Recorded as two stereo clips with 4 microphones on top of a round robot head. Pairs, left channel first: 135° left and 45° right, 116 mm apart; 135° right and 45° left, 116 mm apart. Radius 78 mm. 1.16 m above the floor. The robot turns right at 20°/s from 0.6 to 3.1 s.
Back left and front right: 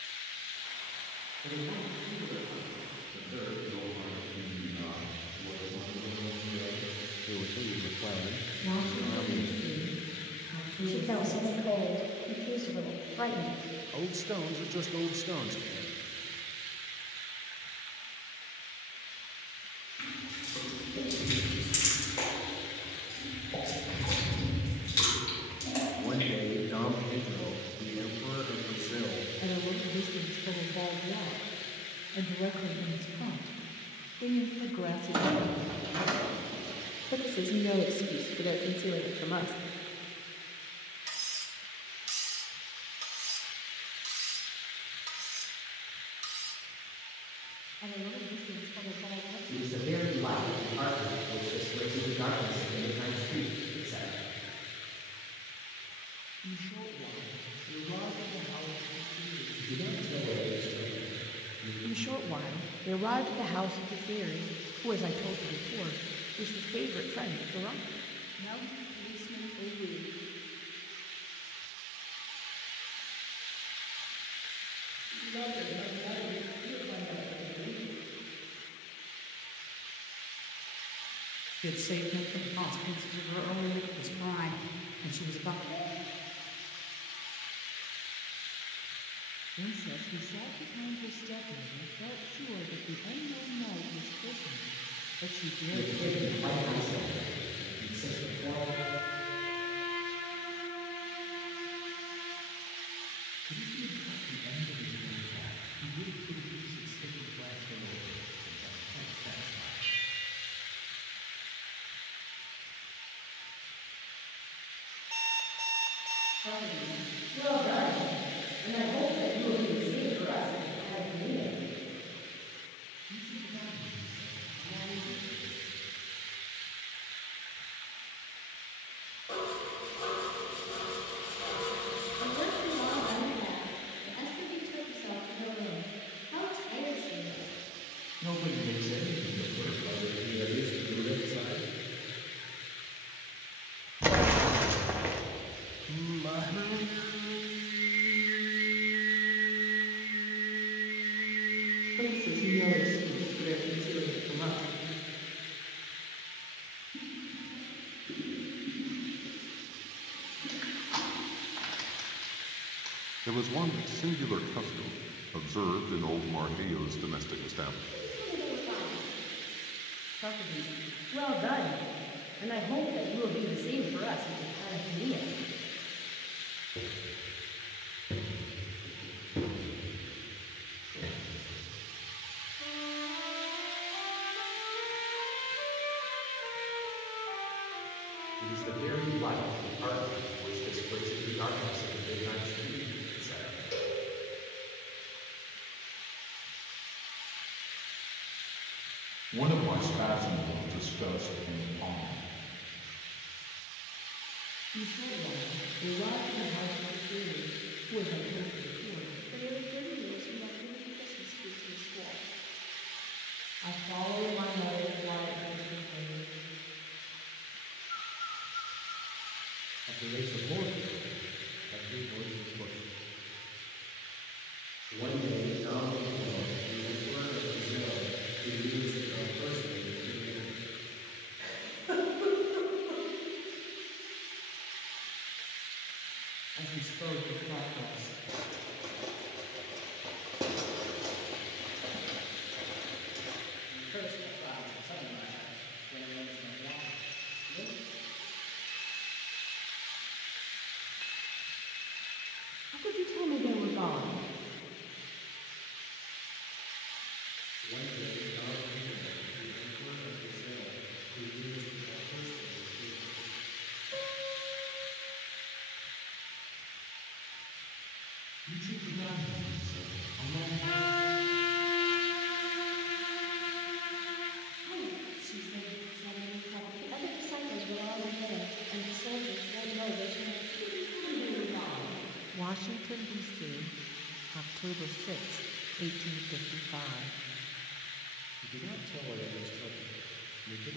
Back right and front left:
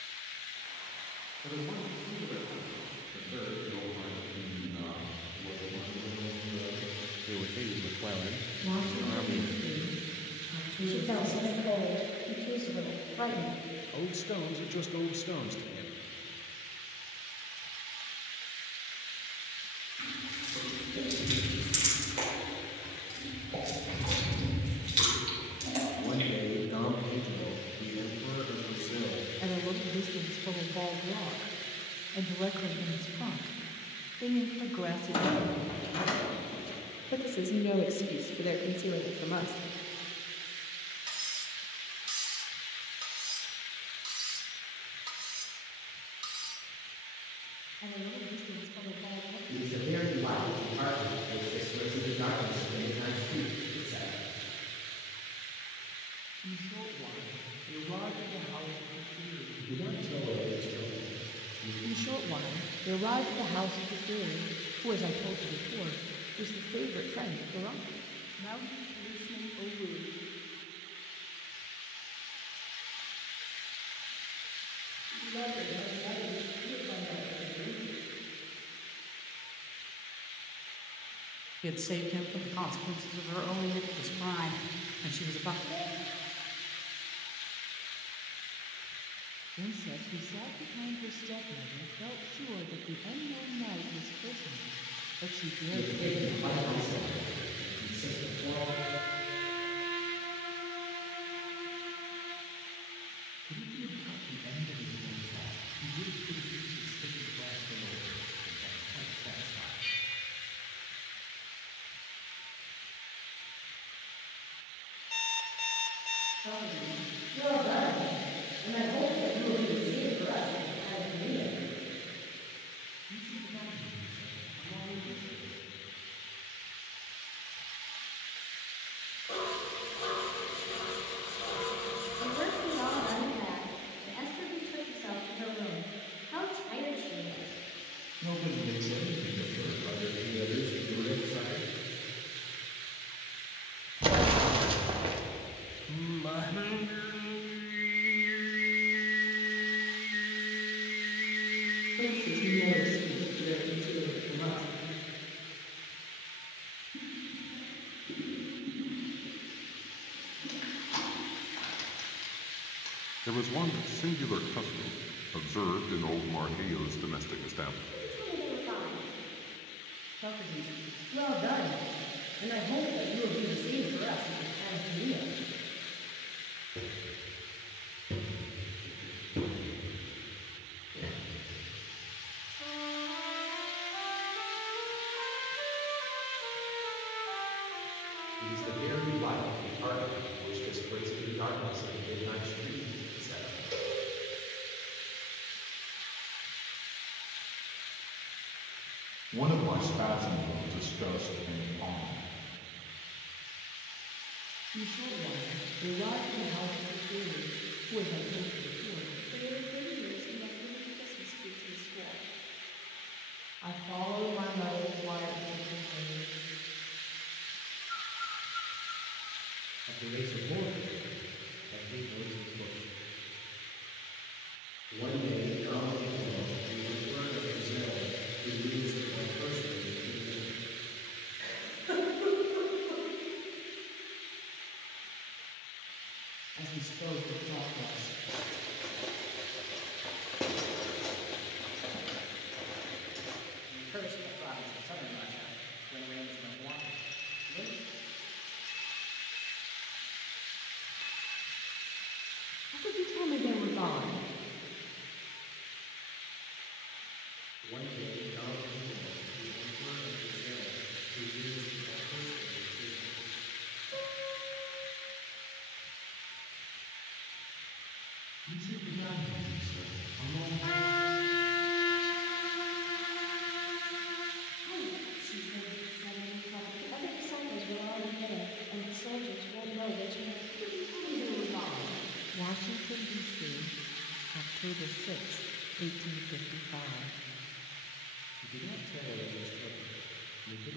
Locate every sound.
1.4 s a man speaking: 50° right, 1.2 m; by 4.2 s 20° right, 1.2 m
4.3 s a man speaking: 30° right, 3 m
7.3 s a man speaking: 110° left, 0.6 m
8.6 s a woman speaking: 85° left, 3 m
10.9 s a woman speaking: 175° right, 1.0 m
13.9 s a man speaking: 105° right, 0.5 m
20.0 s crushing: 75° left, 3 m
26.0 s a man speaking: 160° right, 1.1 m
29.4 s a woman speaking: 140° left, 0.9 m
35.1 s a clunk: 95° right, 1.5 m
37.1 s a woman speaking: 170° right, 0.6 m
41.1 s cutlery clinking: 10° right, 0.8 m
47.8 s a woman speaking: 145° right, 1.1 m
49.5 s a man speaking: 40° left, 1.5 m
56.4 s a woman speaking: 115° left, 1.1 m
59.6 s a man speaking: 40° right, 2.5 m
61.8 s a woman speaking: 35° left, 0.6 m
68.4 s a woman speaking: 150° left, 0.8 m
75.1 s a man speaking: 25° right, 2.5 m
81.6 s a woman speaking: 140° left, 0.7 m
85.6 s a child speaking: 145° left, 0.7 m
89.6 s a woman speaking: 100° left, 0.6 m
95.7 s a man speaking: 15° left, 1.8 m
98.7 s a trumpet: 95° left, 1.2 m
103.5 s a man speaking: 25° right, 0.9 m
109.8 s a bell: 50° right, 1.0 m
115.1 s an alarm clock: 110° right, 0.8 m
116.4 s a man speaking: 15° left, 3 m
123.1 s a man speaking: 55° right, 1.7 m
129.3 s dishes clattering: 175° right, 1.7 m
132.2 s a woman speaking: 145° left, 3 m
138.2 s a man speaking: 30° left, 1.7 m
139.8 s a man speaking: 35° right, 1.5 m
144.0 s an explosion: 25° left, 0.9 m
145.9 s singing: 70° right, 0.6 m
152.0 s a woman speaking: 115° right, 2 m
156.9 s boiling: 10° left, 1.9 m
160.5 s crushing: 100° right, 1.7 m
163.3 s a man speaking: 80° right, 0.6 m
167.8 s a woman speaking: 25° right, 2.0 m
170.2 s a man speaking: 45° left, 1.4 m
176.8 s footsteps: 85° left, 1.6 m; by 182.5 s straight ahead, 3 m
182.6 s a trumpet: 145° left, 1.9 m
188.4 s a man speaking: 70° left, 2.5 m
193.7 s a cowbell: 100° left, 3 m
199.3 s a man speaking: 5° right, 1.4 m
204.7 s a woman speaking: 90° left, 1.2 m
209.3 s a woman speaking: 10° left, 0.8 m
213.6 s a woman speaking: 45° right, 1.5 m
217.9 s a bird: 140° left, 1.6 m
219.9 s a man speaking: 25° left, 0.9 m
224.9 s a man speaking: 5° left, 3.5 m
231.4 s a giggle: 15° left, 2 m
236.6 s a woman speaking: 150° right, 1.6 m
238.3 s a drawer: 55° right, 0.6 m
243.7 s a man speaking: 110° left, 1.4 m
246.7 s a clink: 150° right, 1.4 m
252.7 s a woman speaking: 80° right, 0.7 m
257.6 s a man speaking: 155° left, 2.0 m
263.9 s a piano: 20° left, 0.9 m
268.5 s a man speaking: 25° left, 3.5 m
270.6 s a trumpet: 170° left, 0.5 m
274.6 s a woman speaking: 70° right, 2 m
276.8 s a woman speaking: 90° right, 0.9 m
280.5 s a woman speaking: 130° left, 3.5 m
282.3 s a woman speaking: 125° right, 0.6 m
288.4 s a man speaking: 125° right, 1.0 m